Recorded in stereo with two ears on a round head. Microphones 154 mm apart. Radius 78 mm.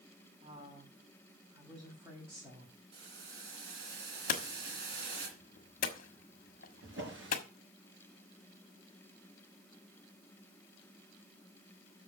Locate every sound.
0.4 s a woman speaking: 25° right (ahead or behind), 5.5 m; by 2.8 s 15° right (ahead or behind), 5 m
2.9 s boiling: 60° right (ahead or behind), 2.5 m
4.3 s hammering: 50° left (ahead or behind), 1.4 m
6.8 s a drawer: 75° right (ahead or behind), 5.5 m